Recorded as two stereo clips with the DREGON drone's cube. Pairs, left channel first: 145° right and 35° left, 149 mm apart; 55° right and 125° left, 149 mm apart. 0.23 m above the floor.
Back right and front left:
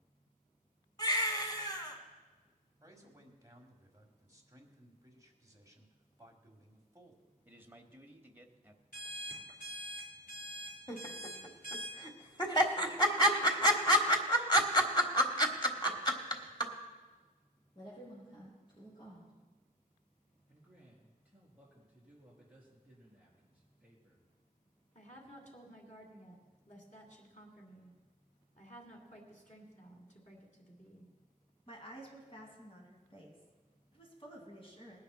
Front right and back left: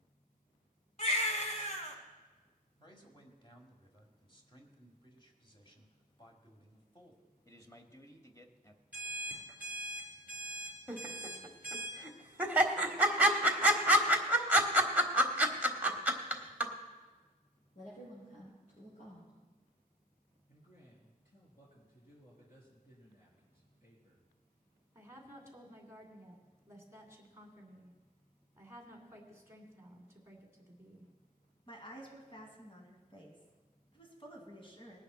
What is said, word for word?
Fraser went down the river and strengthened British possession by building a fort. It is my duty to get at... Let everyone come to look on. And Graham, tell Buckham to do up a dozen dinner napkins of paper. I have not told my garden yet, lest that should conquer me. I have not quite the strength now to break it to the beam. My eyes were fastened on her face. It was full of reassurance.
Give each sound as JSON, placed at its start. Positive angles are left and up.
{"t": 1.0, "sound": "a baby crying", "azimuth_deg": -85, "distance_m": 1.5}
{"t": 2.8, "sound": "a man speaking", "azimuth_deg": -20, "distance_m": 1.8}
{"t": 7.5, "sound": "a man speaking", "azimuth_deg": -20, "distance_m": 1.0}
{"t": 8.9, "sound": "an alarm clock", "azimuth_deg": -155, "distance_m": 3.5}
{"t": 10.9, "sound": "laughter", "azimuth_deg": -165, "distance_m": 1.4}
{"t": 17.8, "sound": "a woman speaking", "azimuth_deg": -85, "distance_m": 5.5}
{"t": 20.5, "sound": "a man speaking", "azimuth_deg": -45, "distance_m": 4.5}
{"t": 24.9, "sound": "a woman speaking", "azimuth_deg": -165, "distance_m": 2.5}
{"t": 31.7, "sound": "a woman speaking", "azimuth_deg": -105, "distance_m": 2.0}